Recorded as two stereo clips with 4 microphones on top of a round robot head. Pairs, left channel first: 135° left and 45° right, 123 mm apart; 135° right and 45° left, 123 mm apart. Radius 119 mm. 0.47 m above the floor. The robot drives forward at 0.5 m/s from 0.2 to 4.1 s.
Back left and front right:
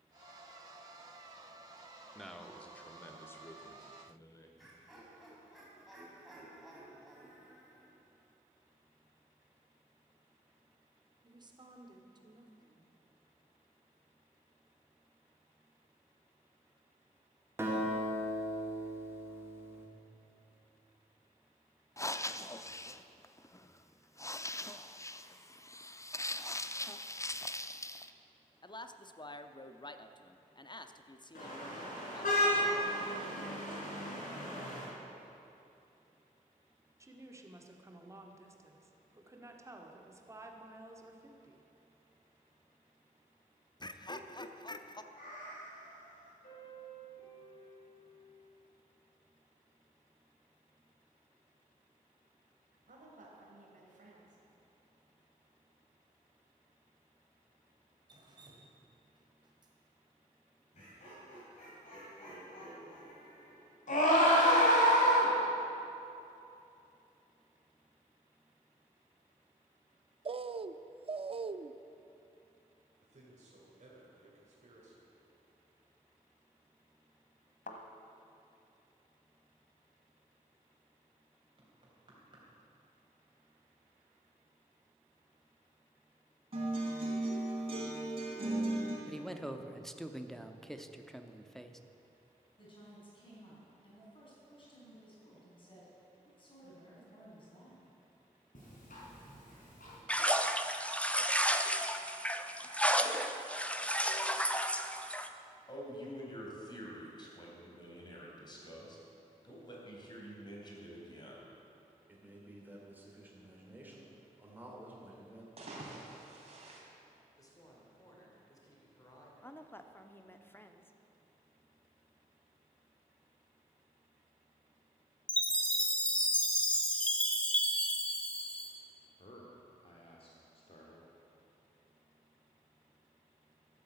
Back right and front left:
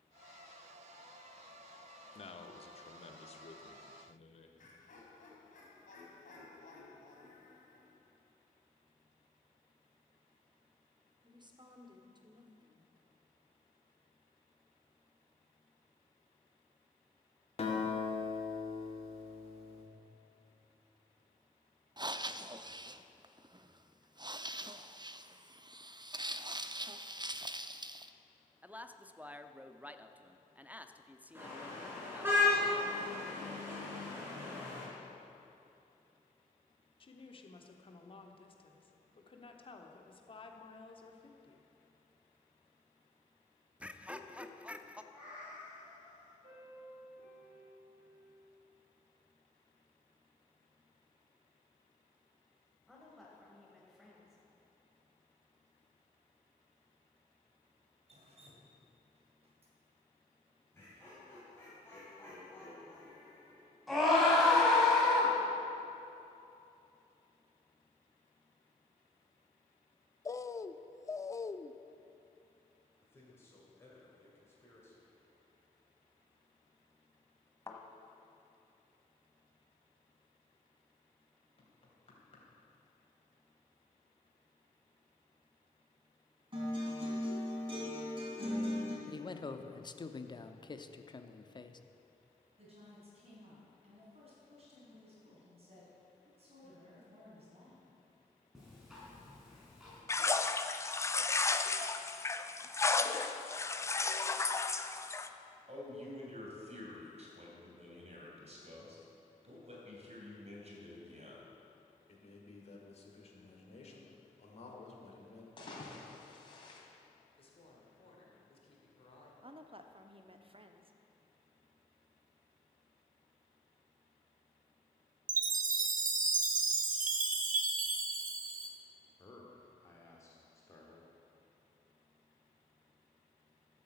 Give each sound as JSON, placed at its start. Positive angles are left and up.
{"t": 2.1, "sound": "a man speaking", "azimuth_deg": -140, "distance_m": 1.0}
{"t": 4.6, "sound": "laughter", "azimuth_deg": -135, "distance_m": 4.5}
{"t": 11.2, "sound": "a woman speaking", "azimuth_deg": 0, "distance_m": 1.7}
{"t": 17.6, "sound": "a guitar", "azimuth_deg": -115, "distance_m": 2.0}
{"t": 22.0, "sound": "breathing", "azimuth_deg": 80, "distance_m": 0.6}
{"t": 28.6, "sound": "a man speaking", "azimuth_deg": 115, "distance_m": 0.8}
{"t": 31.4, "sound": "a car horn", "azimuth_deg": 120, "distance_m": 4.0}
{"t": 37.0, "sound": "a woman speaking", "azimuth_deg": -105, "distance_m": 1.5}
{"t": 43.8, "sound": "laughter", "azimuth_deg": 120, "distance_m": 0.9}
{"t": 45.1, "sound": "a cat meowing", "azimuth_deg": 130, "distance_m": 2.5}
{"t": 46.4, "sound": "a piano", "azimuth_deg": 105, "distance_m": 5.5}
{"t": 52.9, "sound": "a woman speaking", "azimuth_deg": -40, "distance_m": 2.5}
{"t": 58.1, "sound": "dripping", "azimuth_deg": 10, "distance_m": 2.0}
{"t": 60.7, "sound": "laughter", "azimuth_deg": 155, "distance_m": 3.5}
{"t": 63.9, "sound": "a scream", "azimuth_deg": 135, "distance_m": 4.0}
{"t": 70.2, "sound": "a bird", "azimuth_deg": -75, "distance_m": 0.5}
{"t": 73.0, "sound": "a man speaking", "azimuth_deg": -65, "distance_m": 2.5}
{"t": 77.7, "sound": "a thud", "azimuth_deg": 155, "distance_m": 1.1}
{"t": 81.6, "sound": "knocking", "azimuth_deg": -100, "distance_m": 3.5}
{"t": 86.5, "sound": "a guitar", "azimuth_deg": -5, "distance_m": 3.5}
{"t": 89.1, "sound": "a man speaking", "azimuth_deg": -140, "distance_m": 0.9}
{"t": 92.6, "sound": "a woman speaking", "azimuth_deg": 85, "distance_m": 5.0}
{"t": 98.5, "sound": "ticking", "azimuth_deg": 130, "distance_m": 4.5}
{"t": 100.1, "sound": "a splash", "azimuth_deg": -160, "distance_m": 0.8}
{"t": 105.7, "sound": "a man speaking", "azimuth_deg": 80, "distance_m": 3.5}
{"t": 112.1, "sound": "a man speaking", "azimuth_deg": -120, "distance_m": 2.5}
{"t": 115.6, "sound": "a splash", "azimuth_deg": -85, "distance_m": 3.0}
{"t": 117.4, "sound": "a woman speaking", "azimuth_deg": -170, "distance_m": 2.5}
{"t": 119.4, "sound": "a woman speaking", "azimuth_deg": 65, "distance_m": 0.9}
{"t": 125.3, "sound": "a chime", "azimuth_deg": 55, "distance_m": 1.1}
{"t": 129.2, "sound": "a man speaking", "azimuth_deg": 165, "distance_m": 1.6}